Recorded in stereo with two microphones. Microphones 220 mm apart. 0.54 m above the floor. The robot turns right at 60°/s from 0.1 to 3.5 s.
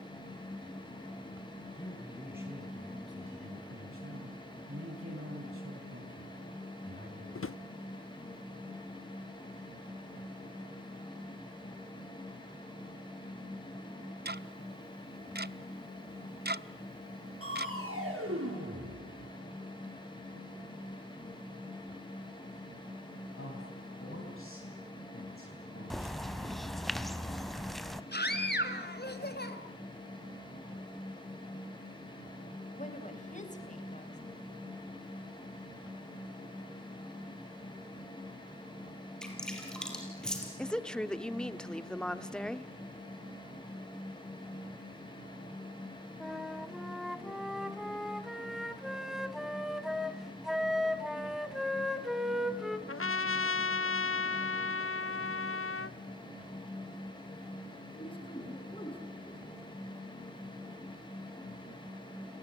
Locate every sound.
1.8 s a man speaking: 155° left, 4 m; by 7.2 s 100° right, 4 m
7.3 s a drawer: 75° left (ahead or behind), 0.7 m
14.2 s ticking: 50° right (ahead or behind), 0.6 m
17.4 s crushing: 85° right, 8 m
23.4 s a woman speaking: 75° left (ahead or behind), 4.5 m
25.9 s a bird: centre (ahead or behind), 1.1 m
28.1 s a scream: 50° left (ahead or behind), 3 m
32.7 s a woman speaking: 35° left (ahead or behind), 3.5 m
39.2 s dripping: 5° left (ahead or behind), 5 m
40.6 s a woman speaking: 5° left (ahead or behind), 1.1 m
46.2 s a flute: centre (ahead or behind), 1.1 m
52.9 s a trumpet: 75° left (ahead or behind), 0.6 m
58.0 s a man speaking: 25° left (ahead or behind), 7.5 m